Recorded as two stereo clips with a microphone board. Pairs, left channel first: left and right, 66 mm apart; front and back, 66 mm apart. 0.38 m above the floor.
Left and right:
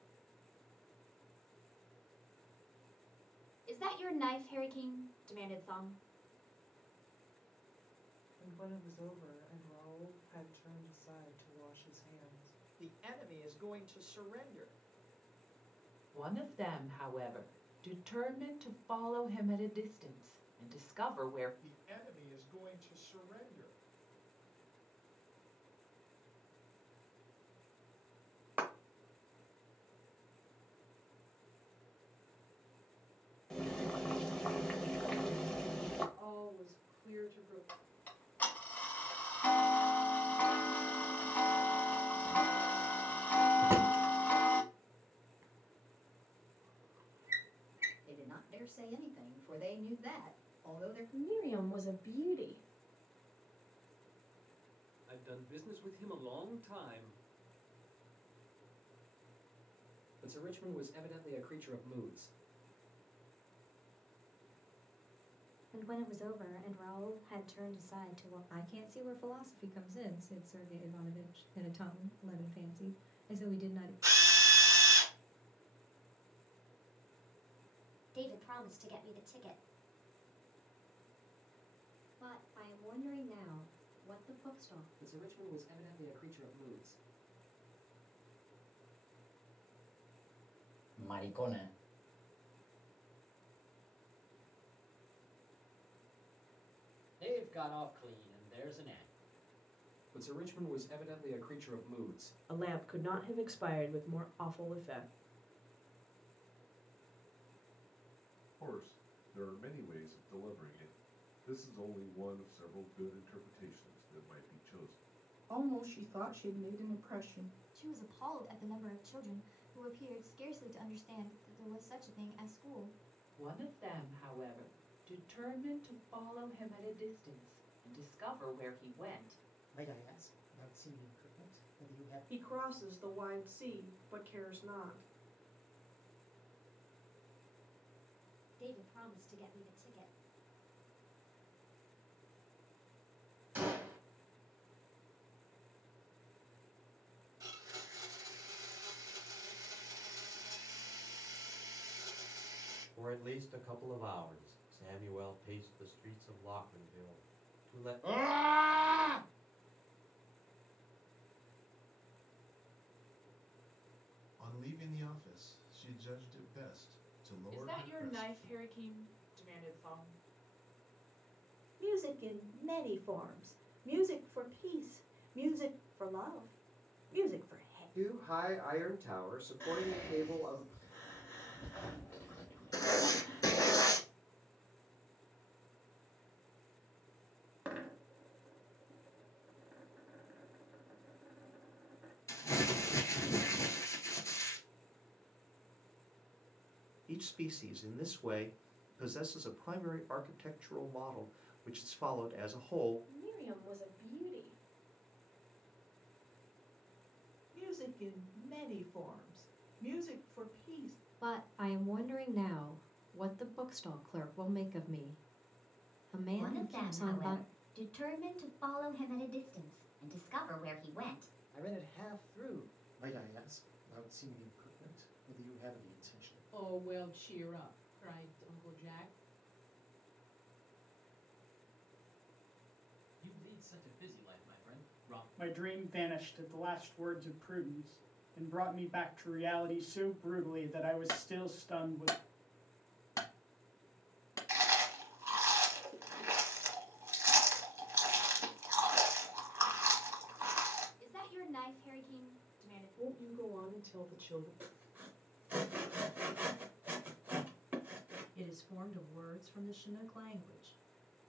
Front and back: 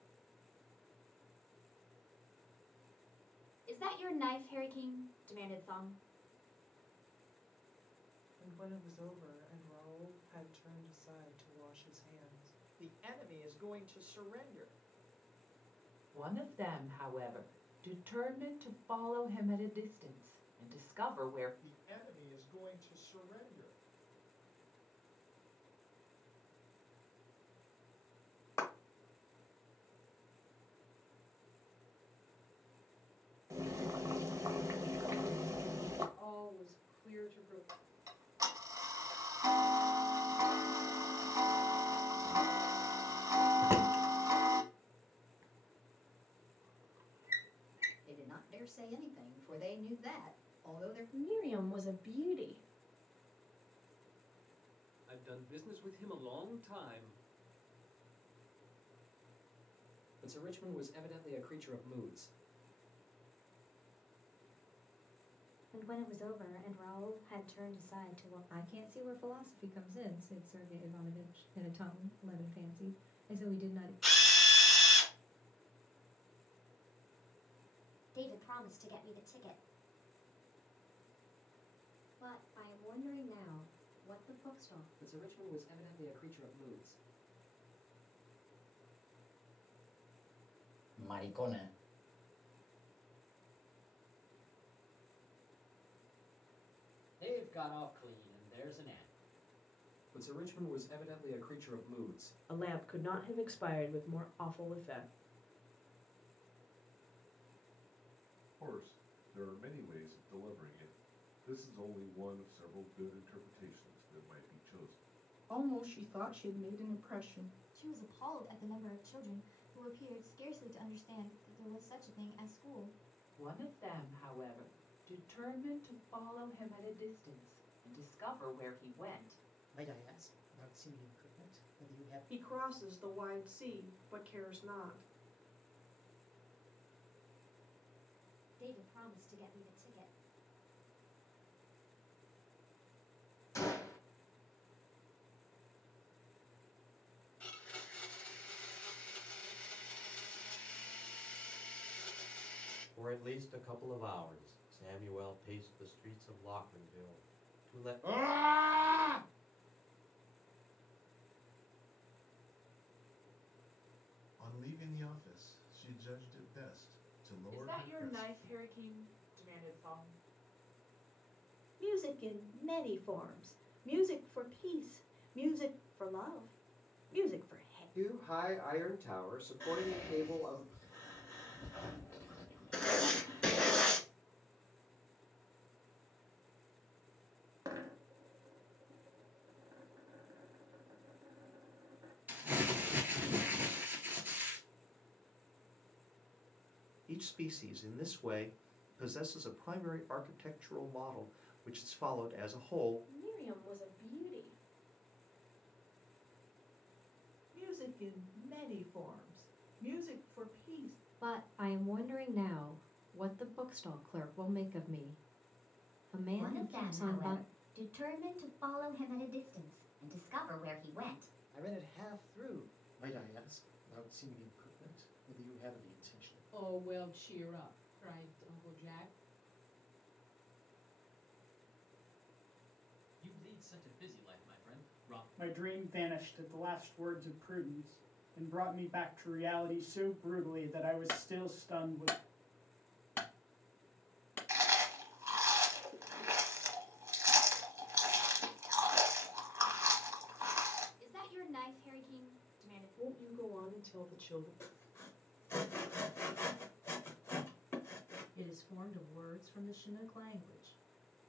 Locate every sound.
3.7 s a woman speaking: 35° left, 1.0 m
8.4 s a woman speaking: 110° left, 1.0 m
12.8 s a man speaking: 145° right, 0.8 m
16.1 s a woman speaking: 165° right, 0.9 m
21.6 s a man speaking: 5° right, 2.5 m
28.6 s a clap: 30° right, 1.0 m
33.5 s boiling: 165° left, 0.7 m
36.2 s a woman speaking: 75° right, 2.0 m
37.7 s ticking: 150° left, 0.7 m
43.6 s a drawer: 130° right, 0.5 m
48.1 s a woman speaking: 110° right, 1.4 m
51.1 s a woman speaking: 100° left, 1.3 m
55.1 s a man speaking: 130° right, 0.9 m
60.2 s a man speaking: 100° right, 1.2 m
65.7 s a woman speaking: 15° right, 0.8 m
68.5 s a woman speaking: straight behind, 0.8 m
74.0 s a drill: 90° right, 2 m
78.1 s a woman speaking: 5° right, 2.5 m
82.2 s a woman speaking: 10° left, 1.6 m
85.0 s a man speaking: 55° right, 2.0 m
91.0 s a man speaking: 95° left, 1.1 m
97.2 s a man speaking: 20° right, 2 m
100.1 s a man speaking: 10° right, 2.0 m
102.5 s a woman speaking: 25° right, 0.8 m
108.6 s a man speaking: 125° left, 1.3 m
115.5 s a woman speaking: 110° right, 1.4 m
117.8 s a woman speaking: 5° right, 2.5 m
123.4 s a woman speaking: 25° right, 2.0 m
129.7 s a man speaking: 100° left, 1.2 m
132.3 s a woman speaking: 125° right, 1.3 m
138.6 s a woman speaking: 160° left, 1.4 m
143.6 s a gunshot: 30° right, 1.8 m
147.4 s a blender: 70° right, 0.7 m
153.0 s a man speaking: 65° right, 1.2 m
158.0 s a scream: 155° right, 1.1 m
164.4 s a man speaking: 10° right, 2.5 m
167.5 s a woman speaking: 170° left, 1.7 m
171.8 s a woman speaking: 65° right, 1.0 m
177.9 s a man speaking: 45° right, 1.5 m
179.6 s whispering: 45° left, 1.4 m
182.7 s writing: 75° left, 1.0 m
187.7 s a dropped coin: 160° right, 0.8 m
192.3 s crumpling: 120° left, 0.9 m
197.1 s a man speaking: 135° right, 0.8 m
203.1 s a woman speaking: 55° right, 1.9 m
207.5 s a woman speaking: 160° left, 1.3 m
211.2 s a woman speaking: 175° right, 0.8 m
216.4 s a woman speaking: 145° left, 1.8 m
221.5 s a man speaking: 100° left, 0.8 m
223.0 s a man speaking: 60° right, 1.5 m
226.5 s a woman speaking: 45° left, 1.4 m
233.2 s a man speaking: 100° right, 2.0 m
235.4 s a man speaking: 175° left, 1.4 m
241.1 s a clunk: 55° left, 1.1 m
244.5 s chewing: 135° right, 0.7 m
251.0 s a woman speaking: 105° left, 0.9 m
253.0 s a woman speaking: 50° right, 1.0 m
254.6 s sawing: 35° right, 0.9 m
258.4 s a woman speaking: 10° right, 2.5 m